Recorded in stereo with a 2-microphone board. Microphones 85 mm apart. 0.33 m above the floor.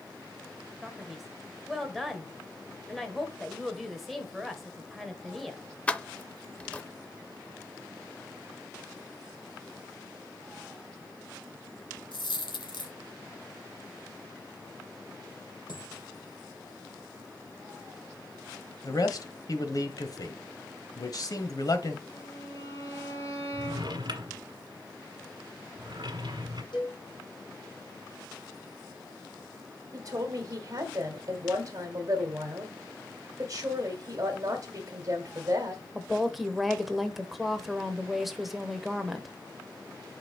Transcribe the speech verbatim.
properties. Well done. And I hope that you will do the same for us at the Panathenea. The rest he would leave to fate, which seemed reluctant. He told me he had been, at one time, a little wild, but surely he ought not to be condemned for that. A bulky, ragged length of cloth around the waist was the only garment.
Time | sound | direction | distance
0.8 | a man speaking | centre (ahead or behind) | 1.3 m
5.9 | keys jangling | 15° left (ahead or behind) | 0.5 m
12.1 | a dropped coin | 75° left (ahead or behind) | 1.4 m
15.7 | a dropped coin | 60° left (ahead or behind) | 3.5 m
18.8 | a man speaking | 50° left (ahead or behind) | 1.3 m
22.1 | a violin | 45° left (ahead or behind) | 3.5 m
23.5 | a drawer | 65° right (ahead or behind) | 1.4 m
26.7 | a cowbell | 75° left (ahead or behind) | 4 m
29.9 | a woman speaking | 40° right (ahead or behind) | 1.7 m
36.0 | a woman speaking | centre (ahead or behind) | 0.9 m